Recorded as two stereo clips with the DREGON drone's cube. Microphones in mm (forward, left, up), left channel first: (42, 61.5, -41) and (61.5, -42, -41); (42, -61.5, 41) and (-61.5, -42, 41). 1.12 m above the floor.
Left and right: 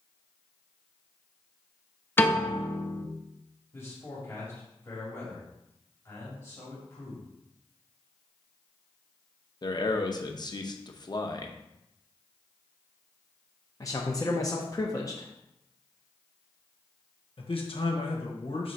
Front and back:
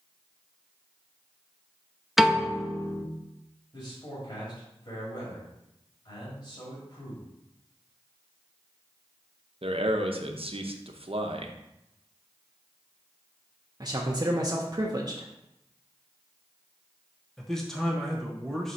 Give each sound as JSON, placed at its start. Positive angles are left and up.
{"t": 2.2, "sound": "a piano", "azimuth_deg": 85, "distance_m": 0.5}
{"t": 3.7, "sound": "a man speaking", "azimuth_deg": 35, "distance_m": 2.5}
{"t": 9.6, "sound": "a man speaking", "azimuth_deg": 145, "distance_m": 0.8}
{"t": 13.8, "sound": "a man speaking", "azimuth_deg": 140, "distance_m": 0.7}
{"t": 17.4, "sound": "a man speaking", "azimuth_deg": 75, "distance_m": 1.3}